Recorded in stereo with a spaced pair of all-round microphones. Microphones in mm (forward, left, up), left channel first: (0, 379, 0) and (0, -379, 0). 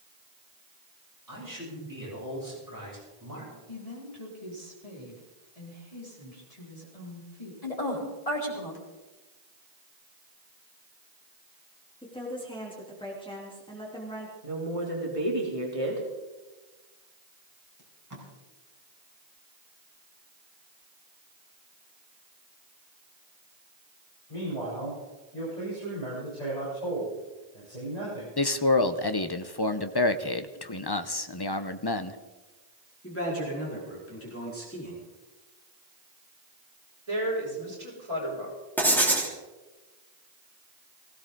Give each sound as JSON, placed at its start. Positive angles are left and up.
{"t": 1.3, "sound": "a man speaking", "side_deg": -25, "distance_m": 9.0}
{"t": 3.7, "sound": "a woman speaking", "side_deg": 50, "distance_m": 5.0}
{"t": 7.6, "sound": "a woman speaking", "side_deg": 60, "distance_m": 4.0}
{"t": 12.0, "sound": "a woman speaking", "side_deg": 5, "distance_m": 3.5}
{"t": 14.4, "sound": "a woman speaking", "side_deg": -45, "distance_m": 3.0}
{"t": 17.8, "sound": "tape being pulled", "side_deg": -25, "distance_m": 4.0}
{"t": 24.3, "sound": "a man speaking", "side_deg": 55, "distance_m": 9.0}
{"t": 28.4, "sound": "a man speaking", "side_deg": 30, "distance_m": 0.8}
{"t": 33.0, "sound": "a man speaking", "side_deg": 15, "distance_m": 4.5}
{"t": 37.1, "sound": "a woman speaking", "side_deg": -40, "distance_m": 7.0}
{"t": 38.8, "sound": "writing", "side_deg": 0, "distance_m": 3.0}